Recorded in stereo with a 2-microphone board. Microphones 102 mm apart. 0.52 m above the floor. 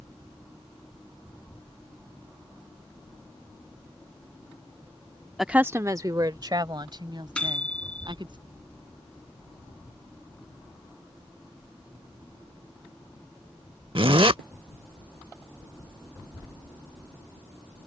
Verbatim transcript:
Accustomed as we were to travel on two meals a day, I could...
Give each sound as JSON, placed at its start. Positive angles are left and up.
{"t": 5.4, "sound": "a woman speaking", "side_deg": 0}
{"t": 7.4, "sound": "a microwave", "side_deg": 10}
{"t": 13.9, "sound": "a zipper", "side_deg": -60}